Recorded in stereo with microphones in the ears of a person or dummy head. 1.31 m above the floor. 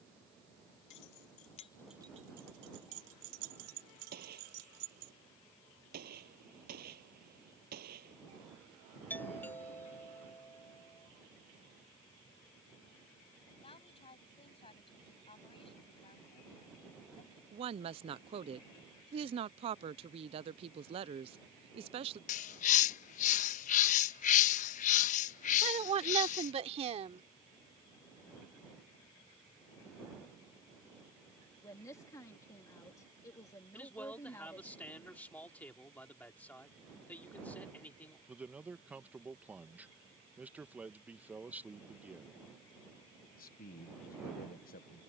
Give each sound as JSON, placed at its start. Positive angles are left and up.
{"t": 0.9, "sound": "keys jangling", "side_deg": 65}
{"t": 4.1, "sound": "a gunshot", "side_deg": -50}
{"t": 9.1, "sound": "a doorbell", "side_deg": 10}
{"t": 13.6, "sound": "a woman speaking", "side_deg": 30}
{"t": 17.5, "sound": "a woman speaking", "side_deg": -30}
{"t": 22.3, "sound": "a bird", "side_deg": 40}
{"t": 25.6, "sound": "a woman speaking", "side_deg": -35}
{"t": 31.6, "sound": "a woman speaking", "side_deg": 15}
{"t": 33.7, "sound": "a man speaking", "side_deg": 10}
{"t": 38.3, "sound": "a man speaking", "side_deg": -10}
{"t": 43.3, "sound": "a man speaking", "side_deg": 40}